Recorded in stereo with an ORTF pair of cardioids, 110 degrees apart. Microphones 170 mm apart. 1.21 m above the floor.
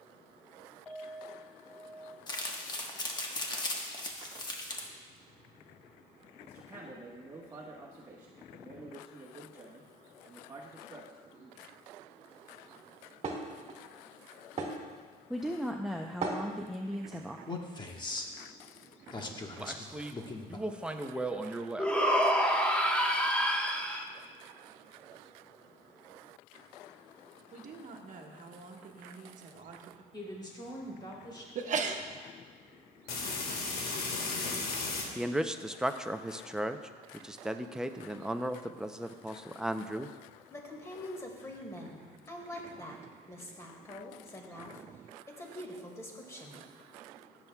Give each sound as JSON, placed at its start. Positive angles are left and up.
{"t": 0.8, "sound": "a clink", "azimuth_deg": 0, "distance_m": 4.0}
{"t": 2.3, "sound": "crumpling", "azimuth_deg": 25, "distance_m": 1.3}
{"t": 6.4, "sound": "a man speaking", "azimuth_deg": -20, "distance_m": 1.3}
{"t": 13.2, "sound": "dishes clattering", "azimuth_deg": -40, "distance_m": 1.7}
{"t": 15.3, "sound": "a woman speaking", "azimuth_deg": 0, "distance_m": 0.6}
{"t": 17.5, "sound": "a man speaking", "azimuth_deg": 25, "distance_m": 1.3}
{"t": 19.6, "sound": "a man speaking", "azimuth_deg": -5, "distance_m": 0.8}
{"t": 21.8, "sound": "a shout", "azimuth_deg": 5, "distance_m": 1.2}
{"t": 27.5, "sound": "a woman speaking", "azimuth_deg": -50, "distance_m": 1.4}
{"t": 30.1, "sound": "a woman speaking", "azimuth_deg": 25, "distance_m": 3.0}
{"t": 31.6, "sound": "a sneeze", "azimuth_deg": -50, "distance_m": 1.0}
{"t": 33.1, "sound": "frying", "azimuth_deg": 70, "distance_m": 1.6}
{"t": 35.1, "sound": "a man speaking", "azimuth_deg": -5, "distance_m": 0.5}
{"t": 40.5, "sound": "a woman speaking", "azimuth_deg": 15, "distance_m": 1.9}